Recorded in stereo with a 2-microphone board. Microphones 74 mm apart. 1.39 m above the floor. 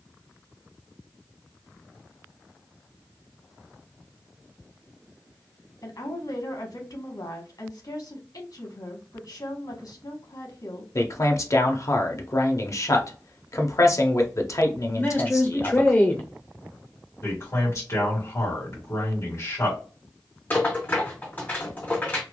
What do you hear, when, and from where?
5.8 s a woman speaking: 60° left (ahead or behind), 1.0 m
10.9 s a man speaking: 45° left (ahead or behind), 0.6 m
15.0 s a man speaking: 30° left (ahead or behind), 0.6 m
17.2 s a man speaking: 45° left (ahead or behind), 1.7 m
20.5 s a rattle: 25° left (ahead or behind), 1.6 m